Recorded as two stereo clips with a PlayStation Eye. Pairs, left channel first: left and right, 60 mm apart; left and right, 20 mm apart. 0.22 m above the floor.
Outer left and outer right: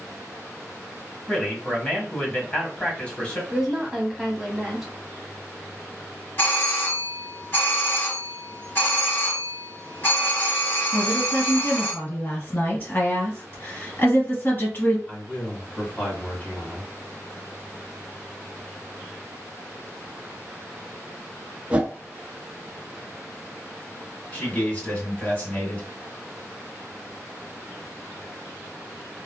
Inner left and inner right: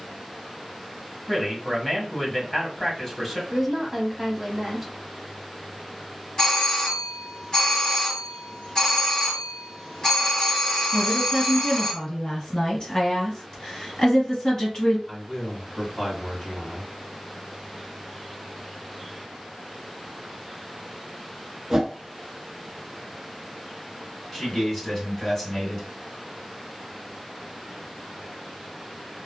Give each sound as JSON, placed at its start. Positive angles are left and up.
{"t": 1.3, "sound": "a man speaking", "side_deg": 20, "distance_m": 1.0}
{"t": 3.5, "sound": "a woman speaking", "side_deg": -5, "distance_m": 1.2}
{"t": 6.4, "sound": "a doorbell", "side_deg": 35, "distance_m": 2.0}
{"t": 10.9, "sound": "a woman speaking", "side_deg": 35, "distance_m": 1.4}
{"t": 15.1, "sound": "a man speaking", "side_deg": 25, "distance_m": 1.4}
{"t": 21.7, "sound": "a whoosh", "side_deg": -25, "distance_m": 0.6}
{"t": 24.3, "sound": "a man speaking", "side_deg": 30, "distance_m": 2.0}